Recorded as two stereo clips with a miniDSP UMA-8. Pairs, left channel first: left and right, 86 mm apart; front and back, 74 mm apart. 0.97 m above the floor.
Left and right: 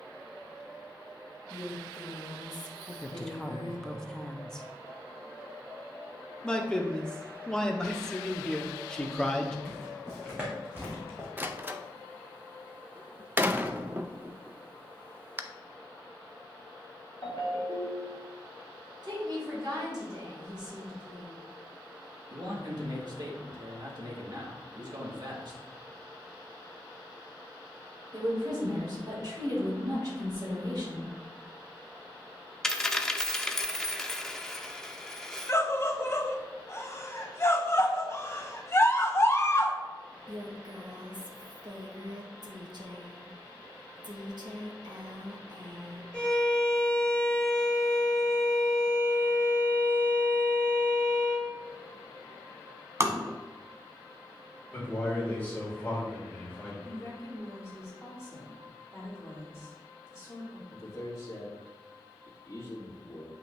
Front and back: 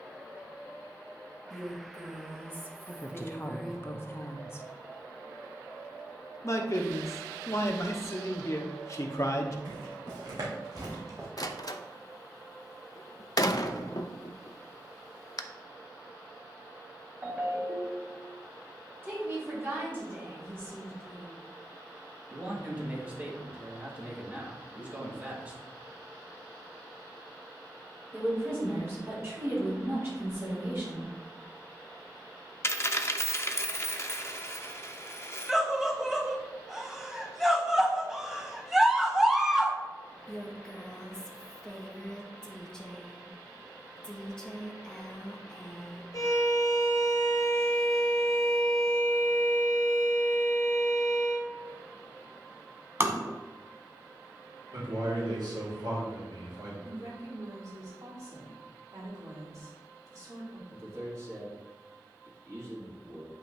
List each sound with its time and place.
1.5 s a woman speaking: 145° left, 1.4 m; by 3.9 s 85° left, 1.2 m
2.9 s a woman speaking: 10° left, 0.8 m
6.4 s a man speaking: 10° left, 0.9 m
9.7 s footsteps: straight behind, 3 m; by 11.3 s 145° right, 2.5 m
11.4 s a door slam: 25° right, 0.5 m
17.2 s a ringtone: 120° left, 2.5 m
19.0 s a woman speaking: 120° right, 3.5 m
22.3 s a man speaking: 115° right, 1.9 m
28.1 s a woman speaking: 125° right, 4 m
32.6 s a dropped coin: 10° left, 0.5 m
35.5 s a scream: 100° left, 0.9 m
40.3 s a woman speaking: 80° right, 1.3 m
46.1 s a violin: 10° left, 1.2 m
53.0 s tapping: 135° right, 1.2 m
54.7 s a man speaking: 160° left, 3 m
56.9 s a woman speaking: 145° left, 3 m
60.7 s a man speaking: 135° left, 2.5 m